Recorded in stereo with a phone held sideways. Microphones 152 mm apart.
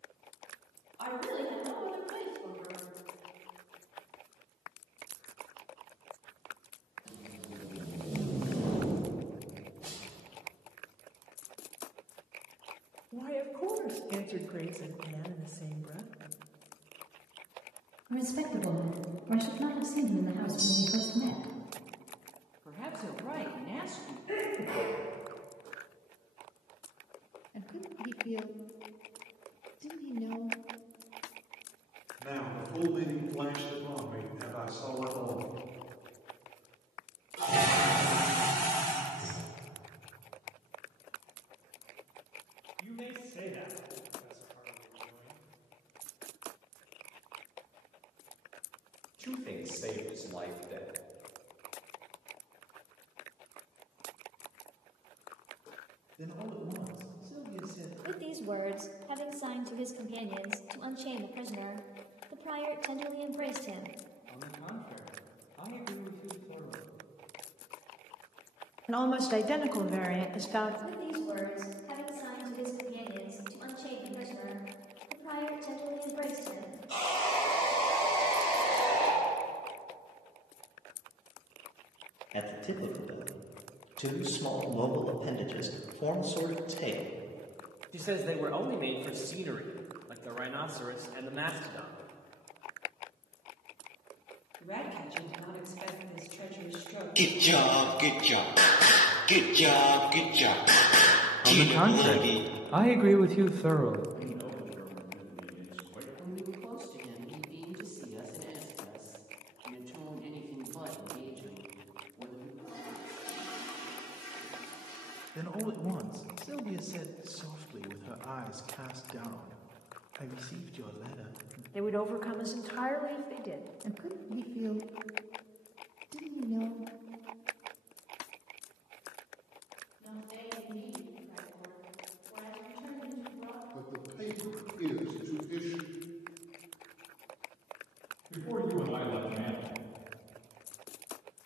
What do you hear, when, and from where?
1.0 s a woman speaking: 50° right (ahead or behind), 2.5 m; by 2.9 s 40° right (ahead or behind), 3.5 m
7.0 s tape being pulled: 10° left (ahead or behind), 3.5 m
13.1 s a woman speaking: 15° left (ahead or behind), 0.7 m
18.1 s a woman speaking: 75° right (ahead or behind), 1.1 m
20.6 s a bell: 60° left (ahead or behind), 2.5 m
22.6 s a woman speaking: centre (ahead or behind), 0.9 m
24.3 s a sneeze: 40° left (ahead or behind), 1.2 m
27.5 s a woman speaking: 60° left (ahead or behind), 0.6 m
32.2 s a man speaking: 5° left (ahead or behind), 1.8 m
37.4 s a toilet flushing: 75° left (ahead or behind), 3 m
42.8 s a man speaking: 50° left (ahead or behind), 1.5 m
49.2 s a man speaking: 5° left (ahead or behind), 1.8 m
56.2 s a man speaking: 50° right (ahead or behind), 1.1 m
58.0 s a woman speaking: 45° right (ahead or behind), 0.6 m
64.3 s a man speaking: 45° left (ahead or behind), 1.2 m
68.9 s a woman speaking: 5° left (ahead or behind), 0.7 m
70.8 s a woman speaking: 30° left (ahead or behind), 2.0 m
76.9 s sawing: 35° left (ahead or behind), 2.0 m
82.3 s a man speaking: 50° left (ahead or behind), 1.0 m
87.9 s a man speaking: 15° right (ahead or behind), 0.9 m
94.6 s a woman speaking: 40° left (ahead or behind), 1.5 m
97.2 s singing: 60° left (ahead or behind), 0.5 m
101.4 s a man speaking: 5° right (ahead or behind), 0.5 m
104.1 s a man speaking: 25° left (ahead or behind), 1.2 m
106.2 s a woman speaking: 5° right (ahead or behind), 1.6 m
112.6 s a toilet flushing: 25° left (ahead or behind), 2.5 m
115.3 s a man speaking: 5° right (ahead or behind), 0.7 m
121.7 s a woman speaking: 10° left (ahead or behind), 0.7 m
123.8 s a woman speaking: 15° right (ahead or behind), 0.6 m
130.0 s a woman speaking: 60° left (ahead or behind), 3.5 m
133.7 s a man speaking: 20° left (ahead or behind), 1.8 m
138.3 s a man speaking: 55° left (ahead or behind), 3.5 m